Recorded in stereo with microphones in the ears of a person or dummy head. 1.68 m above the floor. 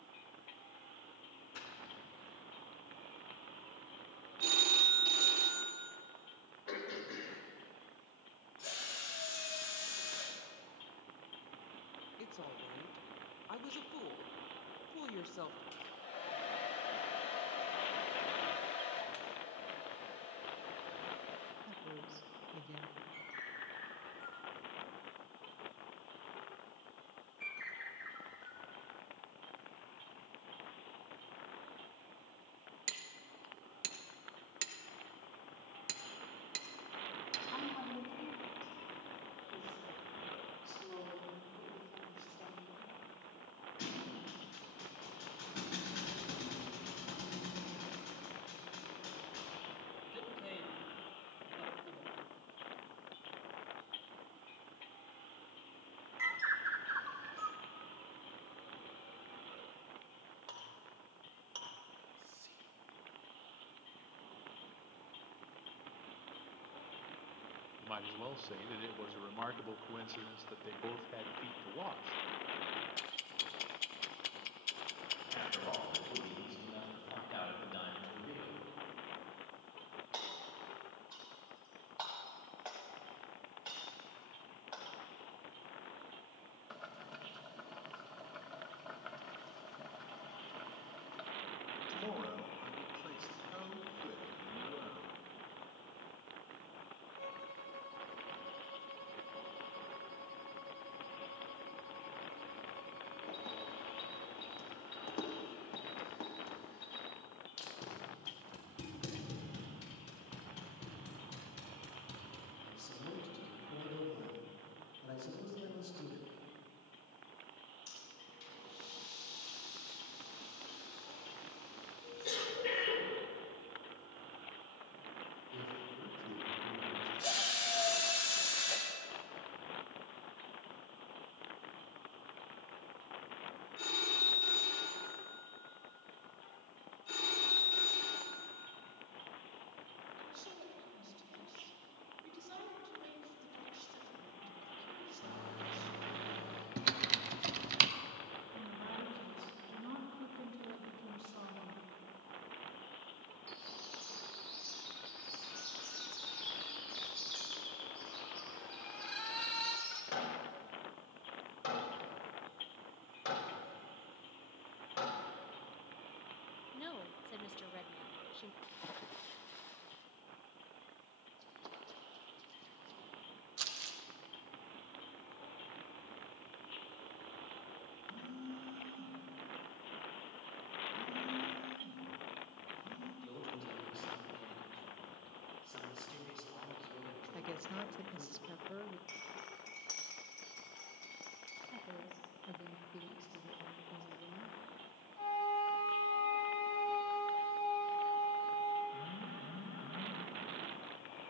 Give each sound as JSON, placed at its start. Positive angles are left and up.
{"t": 1.5, "sound": "a splash", "side_deg": 75, "distance_m": 5.0}
{"t": 4.4, "sound": "a phone ringing", "side_deg": -45, "distance_m": 0.8}
{"t": 6.7, "sound": "throat clearing", "side_deg": 70, "distance_m": 3.5}
{"t": 8.6, "sound": "a drill", "side_deg": 70, "distance_m": 7.5}
{"t": 12.2, "sound": "a woman speaking", "side_deg": 70, "distance_m": 0.8}
{"t": 15.7, "sound": "a hair dryer", "side_deg": 30, "distance_m": 0.7}
{"t": 21.6, "sound": "a woman speaking", "side_deg": -40, "distance_m": 0.8}
{"t": 23.1, "sound": "a bird", "side_deg": 25, "distance_m": 3.0}
{"t": 27.4, "sound": "a bird", "side_deg": -5, "distance_m": 2.0}
{"t": 32.9, "sound": "hammering", "side_deg": -55, "distance_m": 1.3}
{"t": 37.5, "sound": "a woman speaking", "side_deg": 20, "distance_m": 3.5}
{"t": 43.8, "sound": "a thud", "side_deg": 70, "distance_m": 5.5}
{"t": 50.0, "sound": "a man speaking", "side_deg": 5, "distance_m": 4.0}
{"t": 56.2, "sound": "a bird", "side_deg": -15, "distance_m": 0.6}
{"t": 60.5, "sound": "a clink", "side_deg": -30, "distance_m": 3.0}
{"t": 62.2, "sound": "whispering", "side_deg": -10, "distance_m": 0.7}
{"t": 67.8, "sound": "a man speaking", "side_deg": -10, "distance_m": 0.5}
{"t": 73.0, "sound": "ticking", "side_deg": 55, "distance_m": 0.9}
{"t": 75.3, "sound": "a man speaking", "side_deg": 30, "distance_m": 7.5}
{"t": 80.1, "sound": "hammering", "side_deg": -10, "distance_m": 2.5}
{"t": 86.7, "sound": "boiling", "side_deg": 0, "distance_m": 0.7}
{"t": 91.9, "sound": "a man speaking", "side_deg": -10, "distance_m": 1.2}
{"t": 97.2, "sound": "a violin", "side_deg": -50, "distance_m": 1.4}
{"t": 103.3, "sound": "keys jangling", "side_deg": 50, "distance_m": 2.0}
{"t": 107.6, "sound": "tape being pulled", "side_deg": 40, "distance_m": 5.5}
{"t": 112.6, "sound": "a man speaking", "side_deg": 85, "distance_m": 5.5}
{"t": 117.9, "sound": "breathing", "side_deg": 65, "distance_m": 8.0}
{"t": 125.5, "sound": "a man speaking", "side_deg": -80, "distance_m": 2.5}
{"t": 127.2, "sound": "a drill", "side_deg": 25, "distance_m": 4.0}
{"t": 133.8, "sound": "a phone ringing", "side_deg": 85, "distance_m": 4.5}
{"t": 140.2, "sound": "a woman speaking", "side_deg": -55, "distance_m": 3.5}
{"t": 145.2, "sound": "a microwave", "side_deg": 85, "distance_m": 6.5}
{"t": 146.8, "sound": "typing on a keyboard", "side_deg": -45, "distance_m": 0.7}
{"t": 148.5, "sound": "a woman speaking", "side_deg": -80, "distance_m": 1.7}
{"t": 153.5, "sound": "a bird", "side_deg": 5, "distance_m": 1.7}
{"t": 160.1, "sound": "hammering", "side_deg": 85, "distance_m": 6.0}
{"t": 166.7, "sound": "a woman speaking", "side_deg": 10, "distance_m": 0.7}
{"t": 168.6, "sound": "a splash", "side_deg": 15, "distance_m": 0.6}
{"t": 171.4, "sound": "running footsteps", "side_deg": -20, "distance_m": 3.5}
{"t": 173.6, "sound": "crumpling", "side_deg": -75, "distance_m": 1.5}
{"t": 178.1, "sound": "a phone buzzing", "side_deg": 35, "distance_m": 8.5}
{"t": 183.2, "sound": "a man speaking", "side_deg": 10, "distance_m": 6.0}
{"t": 187.3, "sound": "a woman speaking", "side_deg": -10, "distance_m": 0.6}
{"t": 189.1, "sound": "cutlery clinking", "side_deg": 15, "distance_m": 3.0}
{"t": 191.7, "sound": "a woman speaking", "side_deg": -15, "distance_m": 1.3}
{"t": 195.2, "sound": "a flute", "side_deg": 35, "distance_m": 6.5}
{"t": 198.9, "sound": "an alarm", "side_deg": 75, "distance_m": 2.5}